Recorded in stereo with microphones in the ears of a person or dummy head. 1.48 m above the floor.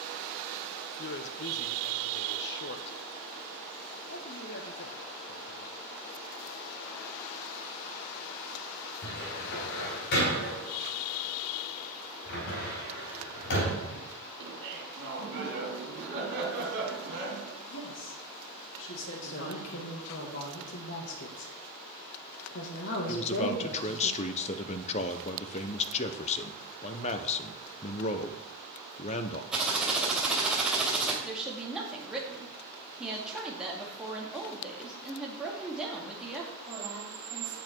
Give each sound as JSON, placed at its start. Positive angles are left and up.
{"t": 1.0, "sound": "a man speaking", "side_deg": 60, "distance_m": 0.8}
{"t": 4.1, "sound": "a man speaking", "side_deg": 60, "distance_m": 1.6}
{"t": 9.0, "sound": "a cupboard door", "side_deg": 60, "distance_m": 2.5}
{"t": 14.4, "sound": "laughter", "side_deg": -60, "distance_m": 3.0}
{"t": 17.7, "sound": "a woman speaking", "side_deg": 70, "distance_m": 3.0}
{"t": 19.2, "sound": "a woman speaking", "side_deg": 60, "distance_m": 2.0}
{"t": 23.1, "sound": "a man speaking", "side_deg": 30, "distance_m": 0.9}
{"t": 29.5, "sound": "typing on a keyboard", "side_deg": 0, "distance_m": 2.5}
{"t": 31.2, "sound": "a woman speaking", "side_deg": -5, "distance_m": 2.0}
{"t": 36.6, "sound": "a woman speaking", "side_deg": -15, "distance_m": 4.0}